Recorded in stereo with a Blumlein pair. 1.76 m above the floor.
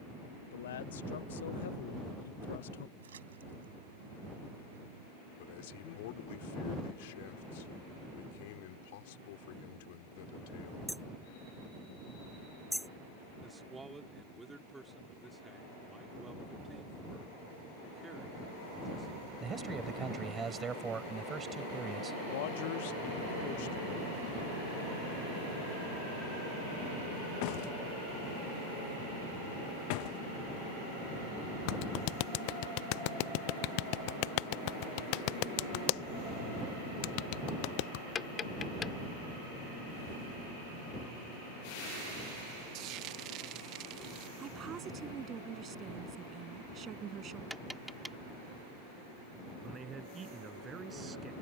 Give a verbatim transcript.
The lad struck so heavily that he thrust home. But as he mortally feared these shafts, it became impossible for him to invent a tale. The squalid and withered person of this hag might well have obtained for her a character. The history of the country has, therefore, in the first two periods, Rogers approached I don't understand, said Anna, sharpening her shoulder. When they had eaten a very scant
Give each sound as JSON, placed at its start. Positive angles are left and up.
{"t": 0.5, "sound": "a man speaking", "azimuth_deg": 60}
{"t": 3.0, "sound": "a splash", "azimuth_deg": -65}
{"t": 5.4, "sound": "a man speaking", "azimuth_deg": 50}
{"t": 10.9, "sound": "hammering", "azimuth_deg": 0}
{"t": 13.4, "sound": "a man speaking", "azimuth_deg": -10}
{"t": 19.4, "sound": "a man speaking", "azimuth_deg": -20}
{"t": 22.3, "sound": "a man speaking", "azimuth_deg": 50}
{"t": 27.4, "sound": "a door slam", "azimuth_deg": 45}
{"t": 31.7, "sound": "a clap", "azimuth_deg": 45}
{"t": 38.1, "sound": "tapping", "azimuth_deg": 20}
{"t": 42.7, "sound": "frying", "azimuth_deg": -40}
{"t": 44.4, "sound": "a woman speaking", "azimuth_deg": -30}
{"t": 47.5, "sound": "tapping", "azimuth_deg": 0}
{"t": 49.6, "sound": "a man speaking", "azimuth_deg": -20}